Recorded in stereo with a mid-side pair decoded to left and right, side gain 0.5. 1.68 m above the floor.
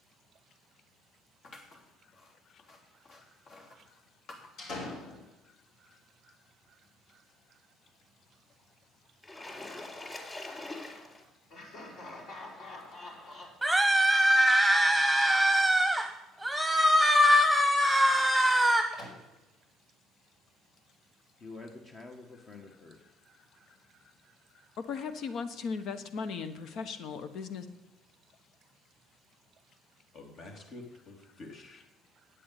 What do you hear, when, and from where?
1.4 s scissors: 60° left, 3 m
4.6 s a door slam: 70° left, 4.5 m
9.2 s a splash: 15° left, 4 m
11.5 s laughter: 65° left, 5 m
13.6 s a scream: 5° right, 1.1 m
18.9 s a microwave: 70° left, 5.5 m
21.4 s a man speaking: 40° left, 1.5 m
24.8 s a woman speaking: 65° left, 1.2 m
30.1 s a man speaking: 55° left, 3 m